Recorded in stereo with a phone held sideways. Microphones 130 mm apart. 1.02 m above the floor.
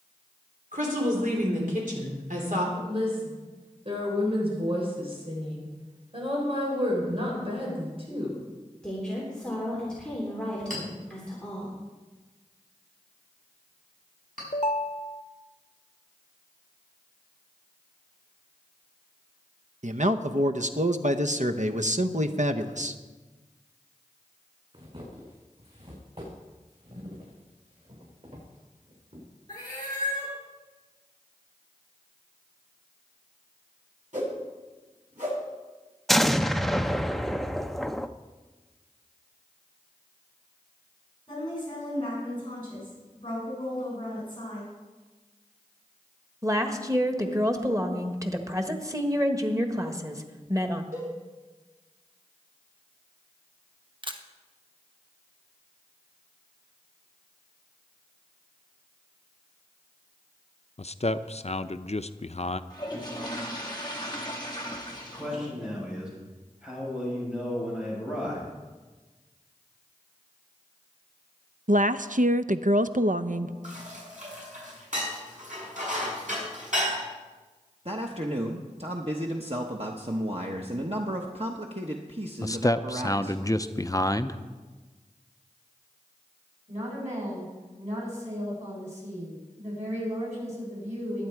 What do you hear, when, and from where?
0.7 s a woman speaking: 75° right (ahead or behind), 3.5 m
2.8 s a woman speaking: 45° right (ahead or behind), 4 m
8.8 s a woman speaking: 5° left (ahead or behind), 3 m
10.7 s a clink: 80° right, 6.5 m
14.5 s a ringtone: 60° left (ahead or behind), 1.1 m
19.8 s a man speaking: 60° right (ahead or behind), 0.8 m
24.7 s footsteps: 45° right (ahead or behind), 6 m; by 29.2 s 60° right (ahead or behind), 8 m
29.5 s a cat meowing: 30° left (ahead or behind), 6 m
34.1 s a whoosh: 65° right (ahead or behind), 8 m
36.1 s an explosion: centre (ahead or behind), 0.5 m
41.3 s a woman speaking: 35° left (ahead or behind), 7.5 m
46.4 s a woman speaking: 25° right (ahead or behind), 1.4 m
50.9 s a cowbell: 20° right (ahead or behind), 8 m
54.0 s a camera shutter: 35° right (ahead or behind), 1.0 m
60.8 s a man speaking: 50° left (ahead or behind), 0.5 m
62.7 s a toilet flushing: 30° left (ahead or behind), 2 m
65.1 s a man speaking: 5° right (ahead or behind), 7.5 m
71.7 s a woman speaking: 70° right (ahead or behind), 0.6 m
73.6 s dishes clattering: 70° right (ahead or behind), 6 m
77.8 s a man speaking: 45° right (ahead or behind), 1.1 m
82.4 s a man speaking: 25° left (ahead or behind), 0.5 m
86.7 s a woman speaking: 60° right (ahead or behind), 7.5 m